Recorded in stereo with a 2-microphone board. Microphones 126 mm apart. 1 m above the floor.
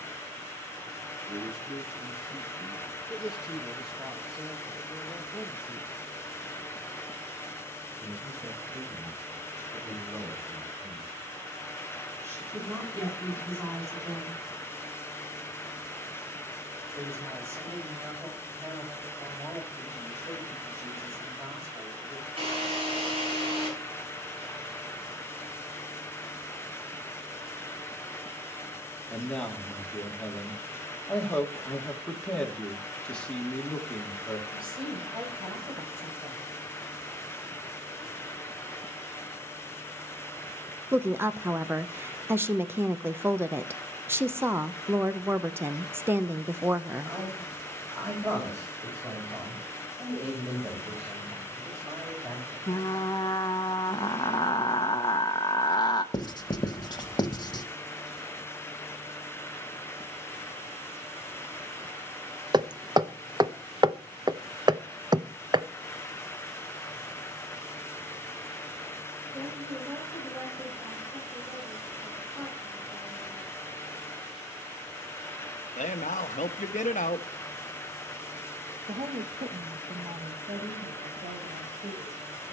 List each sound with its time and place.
1.3 s a man speaking: 40° right (ahead or behind), 8.5 m
3.1 s a man speaking: 5° right (ahead or behind), 1.5 m
8.0 s a man speaking: 20° right (ahead or behind), 9 m
12.2 s a woman speaking: 20° right (ahead or behind), 7 m
16.9 s a woman speaking: 20° right (ahead or behind), 6 m
22.4 s a drill: 45° right (ahead or behind), 6 m
29.1 s a man speaking: 10° left (ahead or behind), 2.5 m
34.5 s a woman speaking: 45° right (ahead or behind), 6 m
40.9 s a woman speaking: 15° right (ahead or behind), 0.7 m
47.0 s a man speaking: 20° right (ahead or behind), 5 m
52.7 s frying: 35° left (ahead or behind), 1.0 m
56.1 s writing: 35° left (ahead or behind), 1.1 m
62.5 s hammering: 35° right (ahead or behind), 0.6 m
69.3 s a woman speaking: 25° right (ahead or behind), 6.5 m
75.8 s a man speaking: 80° left, 0.9 m
78.9 s a woman speaking: 65° right (ahead or behind), 0.9 m
80.5 s a woman speaking: 80° right, 4.5 m